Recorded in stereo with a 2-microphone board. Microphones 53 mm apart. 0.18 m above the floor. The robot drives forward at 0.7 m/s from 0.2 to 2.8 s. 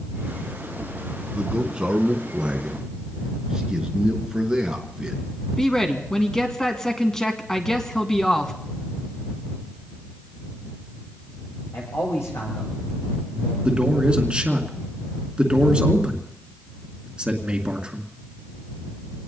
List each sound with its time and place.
1.4 s a man speaking: 25° right (ahead or behind), 1.5 m; by 5.2 s 15° right (ahead or behind), 2 m
5.6 s a man speaking: 10° left (ahead or behind), 1.9 m
11.7 s a man speaking: 65° left (ahead or behind), 9 m
13.6 s a man speaking: 20° right (ahead or behind), 2.5 m